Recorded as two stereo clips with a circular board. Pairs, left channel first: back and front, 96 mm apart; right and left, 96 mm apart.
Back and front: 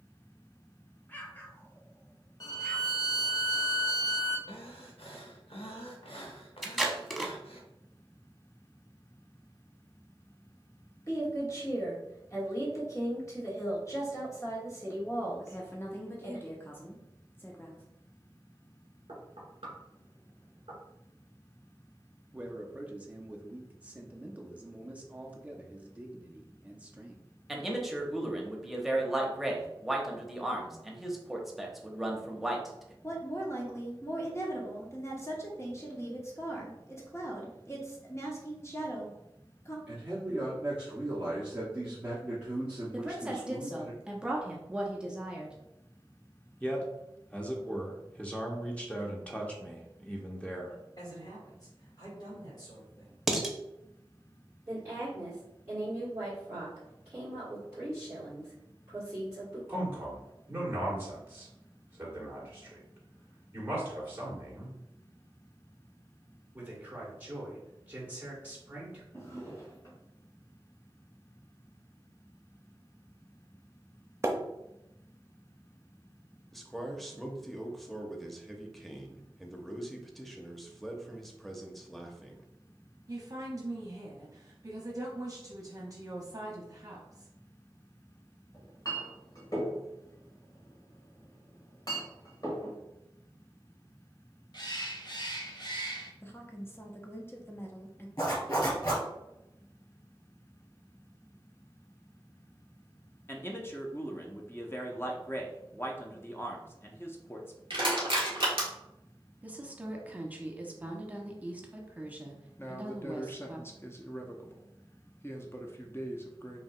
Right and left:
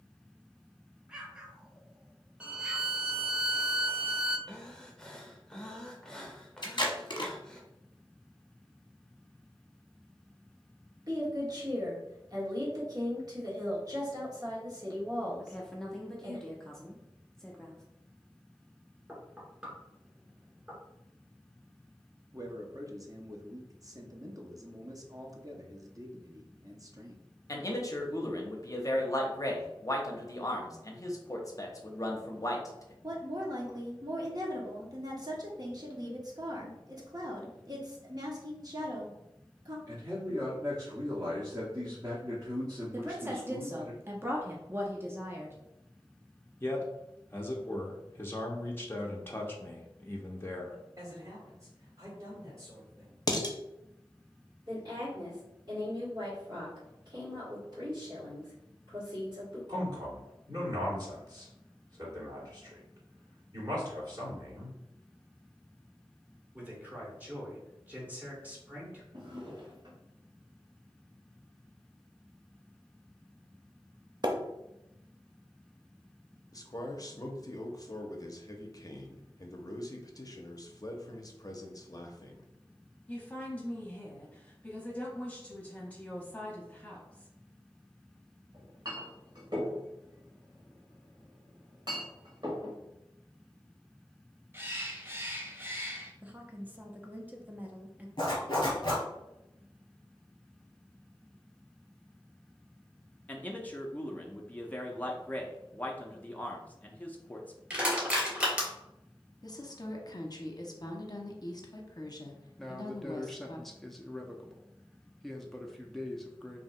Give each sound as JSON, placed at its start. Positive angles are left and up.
{"t": 1.1, "sound": "an explosion", "azimuth_deg": 160, "distance_m": 0.7}
{"t": 2.4, "sound": "a violin", "azimuth_deg": 160, "distance_m": 0.6}
{"t": 4.5, "sound": "breathing", "azimuth_deg": -175, "distance_m": 0.7}
{"t": 6.6, "sound": "tape being pulled", "azimuth_deg": -90, "distance_m": 0.8}
{"t": 11.1, "sound": "a woman speaking", "azimuth_deg": 130, "distance_m": 1.5}
{"t": 15.4, "sound": "a woman speaking", "azimuth_deg": -160, "distance_m": 0.6}
{"t": 19.1, "sound": "knocking", "azimuth_deg": 20, "distance_m": 1.7}
{"t": 22.3, "sound": "a man speaking", "azimuth_deg": 70, "distance_m": 0.7}
{"t": 27.5, "sound": "a man speaking", "azimuth_deg": -85, "distance_m": 0.7}
{"t": 33.0, "sound": "a woman speaking", "azimuth_deg": 125, "distance_m": 1.0}
{"t": 39.9, "sound": "a man speaking", "azimuth_deg": 75, "distance_m": 1.4}
{"t": 42.9, "sound": "a woman speaking", "azimuth_deg": 70, "distance_m": 0.6}
{"t": 46.6, "sound": "a man speaking", "azimuth_deg": -120, "distance_m": 0.6}
{"t": 51.0, "sound": "a man speaking", "azimuth_deg": 145, "distance_m": 1.7}
{"t": 53.3, "sound": "dishes clattering", "azimuth_deg": -85, "distance_m": 0.6}
{"t": 54.7, "sound": "a woman speaking", "azimuth_deg": 65, "distance_m": 1.9}
{"t": 59.7, "sound": "a man speaking", "azimuth_deg": 65, "distance_m": 2.0}
{"t": 66.5, "sound": "a man speaking", "azimuth_deg": 50, "distance_m": 1.3}
{"t": 69.1, "sound": "a drawer", "azimuth_deg": 125, "distance_m": 1.5}
{"t": 74.2, "sound": "a splash", "azimuth_deg": 60, "distance_m": 0.6}
{"t": 76.5, "sound": "a man speaking", "azimuth_deg": -95, "distance_m": 0.7}
{"t": 83.1, "sound": "a woman speaking", "azimuth_deg": -25, "distance_m": 0.8}
{"t": 88.5, "sound": "a clink", "azimuth_deg": 130, "distance_m": 1.3}
{"t": 94.5, "sound": "a bird", "azimuth_deg": 150, "distance_m": 0.6}
{"t": 96.2, "sound": "a woman speaking", "azimuth_deg": 145, "distance_m": 0.7}
{"t": 98.2, "sound": "a zipper", "azimuth_deg": -130, "distance_m": 1.7}
{"t": 103.3, "sound": "a man speaking", "azimuth_deg": -145, "distance_m": 0.5}
{"t": 107.7, "sound": "crushing", "azimuth_deg": 20, "distance_m": 1.8}
{"t": 109.4, "sound": "a woman speaking", "azimuth_deg": -70, "distance_m": 0.7}
{"t": 112.6, "sound": "a man speaking", "azimuth_deg": -170, "distance_m": 0.5}